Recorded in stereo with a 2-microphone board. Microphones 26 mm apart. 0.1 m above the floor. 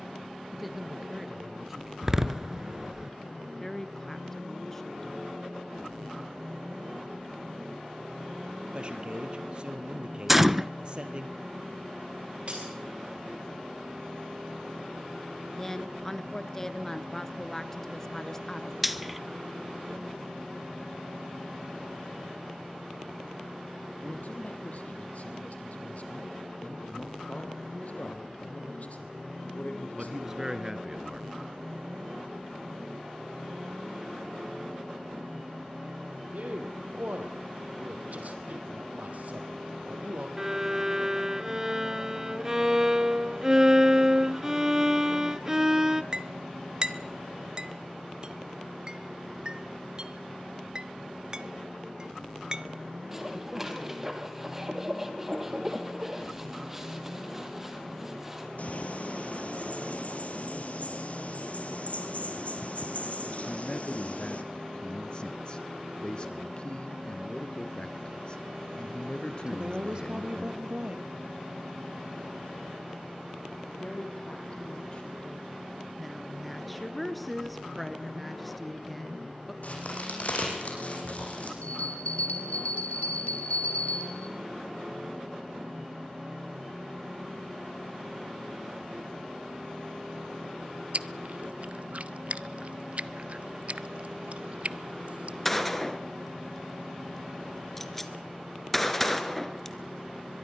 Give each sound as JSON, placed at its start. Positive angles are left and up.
{"t": 0.5, "sound": "a man speaking", "side_deg": 0, "distance_m": 2.0}
{"t": 2.0, "sound": "a door slam", "side_deg": -15, "distance_m": 1.0}
{"t": 3.6, "sound": "a woman speaking", "side_deg": 15, "distance_m": 1.2}
{"t": 8.7, "sound": "a man speaking", "side_deg": -35, "distance_m": 2.5}
{"t": 10.3, "sound": "a gunshot", "side_deg": -5, "distance_m": 0.5}
{"t": 12.5, "sound": "breaking glass", "side_deg": -45, "distance_m": 6.5}
{"t": 15.6, "sound": "a woman speaking", "side_deg": 20, "distance_m": 1.2}
{"t": 18.8, "sound": "frying", "side_deg": 0, "distance_m": 0.7}
{"t": 24.0, "sound": "a man speaking", "side_deg": 60, "distance_m": 3.5}
{"t": 30.0, "sound": "a man speaking", "side_deg": -15, "distance_m": 1.5}
{"t": 36.3, "sound": "a man speaking", "side_deg": -60, "distance_m": 3.5}
{"t": 40.4, "sound": "a violin", "side_deg": -15, "distance_m": 0.9}
{"t": 46.1, "sound": "a clink", "side_deg": -30, "distance_m": 0.9}
{"t": 53.1, "sound": "dishes clattering", "side_deg": -10, "distance_m": 2.5}
{"t": 58.6, "sound": "a bird", "side_deg": 55, "distance_m": 1.9}
{"t": 63.4, "sound": "a man speaking", "side_deg": 40, "distance_m": 2.0}
{"t": 69.5, "sound": "a woman speaking", "side_deg": -35, "distance_m": 2.5}
{"t": 73.8, "sound": "a woman speaking", "side_deg": 40, "distance_m": 3.5}
{"t": 76.0, "sound": "a woman speaking", "side_deg": 5, "distance_m": 1.6}
{"t": 79.6, "sound": "a crack", "side_deg": 60, "distance_m": 5.5}
{"t": 81.6, "sound": "a bell", "side_deg": 65, "distance_m": 3.0}
{"t": 90.9, "sound": "chewing", "side_deg": -50, "distance_m": 0.6}
{"t": 95.5, "sound": "a gunshot", "side_deg": 10, "distance_m": 1.6}